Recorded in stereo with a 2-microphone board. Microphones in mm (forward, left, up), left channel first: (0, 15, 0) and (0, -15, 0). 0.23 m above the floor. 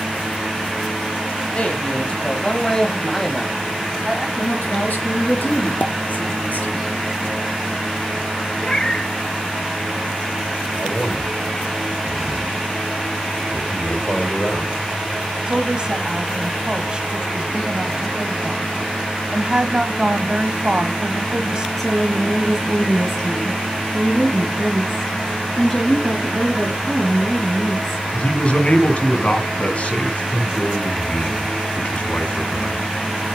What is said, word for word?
Hey, you go one way, mine now. I actually have to ice cream with you. Totally set out in a coach which was big enough to live on, and had not gone very far from the biggest facility Mary was leaving this time. They wouldn't place. Angelica could go to home really nice. He was unable to adopt that safe, controlled being, which is why for her.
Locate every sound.
1.6 s a man speaking: 40° left (ahead or behind), 1.8 m; by 4.3 s 10° right (ahead or behind), 1.6 m
4.4 s a woman speaking: 70° left (ahead or behind), 4 m
5.8 s a pop: 65° left (ahead or behind), 0.5 m
8.6 s a cat meowing: 20° left (ahead or behind), 0.9 m
10.8 s a man speaking: 60° left (ahead or behind), 5 m
15.5 s a woman speaking: 30° right (ahead or behind), 1.0 m
21.8 s a woman speaking: 5° left (ahead or behind), 3 m
28.1 s a man speaking: 45° left (ahead or behind), 2.0 m